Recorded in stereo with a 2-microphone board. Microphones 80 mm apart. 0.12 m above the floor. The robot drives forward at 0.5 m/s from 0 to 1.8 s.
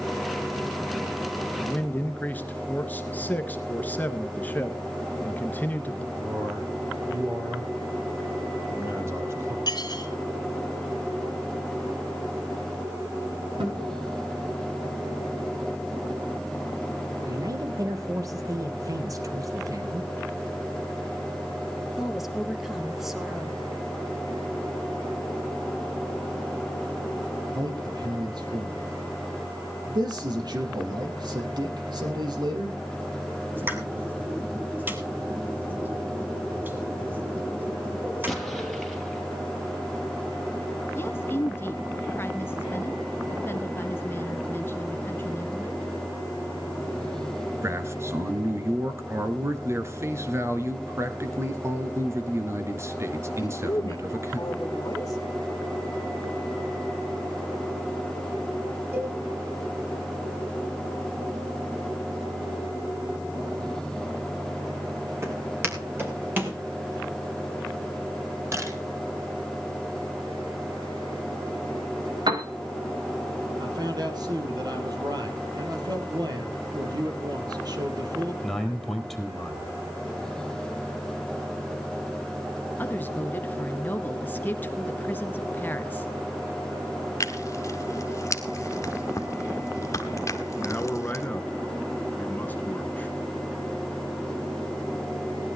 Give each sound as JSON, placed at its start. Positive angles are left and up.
{"t": 1.6, "sound": "a man speaking", "side_deg": 25, "distance_m": 1.3}
{"t": 6.2, "sound": "a man speaking", "side_deg": -35, "distance_m": 4.0}
{"t": 9.7, "sound": "dishes clattering", "side_deg": 65, "distance_m": 1.7}
{"t": 13.6, "sound": "a guitar", "side_deg": -85, "distance_m": 6.0}
{"t": 17.3, "sound": "a man speaking", "side_deg": -50, "distance_m": 2.5}
{"t": 21.9, "sound": "a woman speaking", "side_deg": -5, "distance_m": 2.0}
{"t": 27.6, "sound": "a man speaking", "side_deg": -65, "distance_m": 4.0}
{"t": 33.6, "sound": "a pop", "side_deg": -25, "distance_m": 2.0}
{"t": 38.3, "sound": "an explosion", "side_deg": 0, "distance_m": 3.0}
{"t": 41.0, "sound": "a woman speaking", "side_deg": 30, "distance_m": 1.2}
{"t": 47.6, "sound": "a man speaking", "side_deg": -35, "distance_m": 1.6}
{"t": 53.4, "sound": "a woman speaking", "side_deg": 45, "distance_m": 1.8}
{"t": 58.9, "sound": "a cowbell", "side_deg": -30, "distance_m": 5.0}
{"t": 65.2, "sound": "footsteps", "side_deg": -35, "distance_m": 4.5}
{"t": 68.5, "sound": "a camera shutter", "side_deg": -35, "distance_m": 2.5}
{"t": 72.3, "sound": "a piano", "side_deg": -80, "distance_m": 1.9}
{"t": 73.6, "sound": "a man speaking", "side_deg": -60, "distance_m": 3.0}
{"t": 78.4, "sound": "a man speaking", "side_deg": 0, "distance_m": 4.0}
{"t": 82.8, "sound": "a woman speaking", "side_deg": 25, "distance_m": 1.2}
{"t": 87.2, "sound": "tearing paper", "side_deg": 40, "distance_m": 1.6}
{"t": 90.6, "sound": "a man speaking", "side_deg": 20, "distance_m": 1.4}